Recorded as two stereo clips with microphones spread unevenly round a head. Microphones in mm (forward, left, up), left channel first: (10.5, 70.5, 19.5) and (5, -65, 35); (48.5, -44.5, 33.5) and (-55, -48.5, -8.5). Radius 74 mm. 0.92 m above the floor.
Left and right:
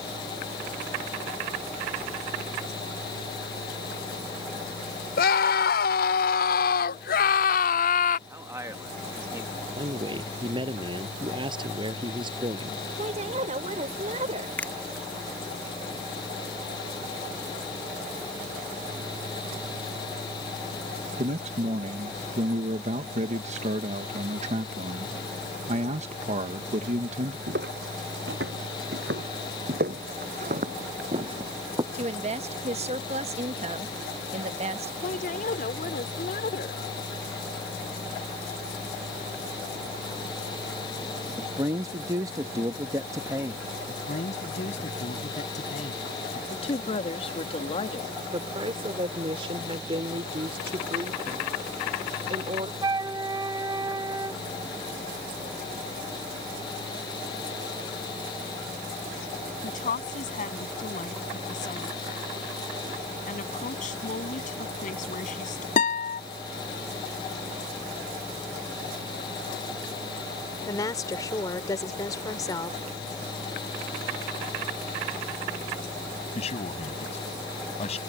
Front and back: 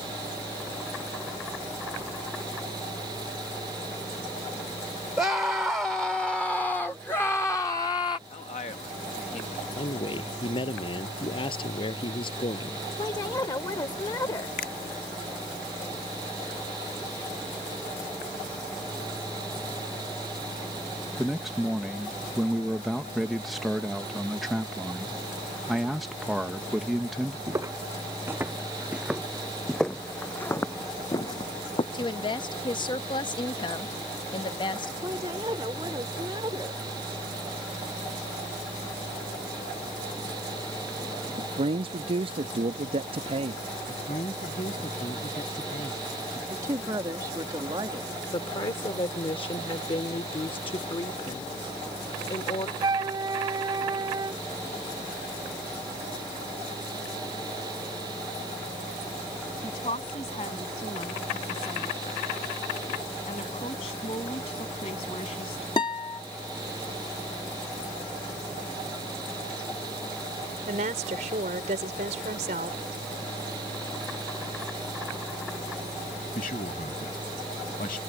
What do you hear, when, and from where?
5.2 s a scream: 100° left; by 8.2 s 70° left
8.3 s a man speaking: 20° right
9.8 s a man speaking: 35° right
13.0 s a woman speaking: 50° right
14.6 s a finger snap: 10° left
21.2 s a man speaking: 110° right
27.5 s footsteps: 110° right; by 31.8 s 30° right
31.9 s a woman speaking: 50° right
35.0 s a woman speaking: 120° left
41.4 s a man speaking: 160° right
43.9 s a man speaking: 50° left
46.5 s a woman speaking: 130° left
48.3 s a woman speaking: 40° right
52.8 s a flute: 160° right
59.6 s a woman speaking: 55° left
65.8 s a guitar: 70° left
70.7 s a woman speaking: 155° left
76.3 s a man speaking: 40° left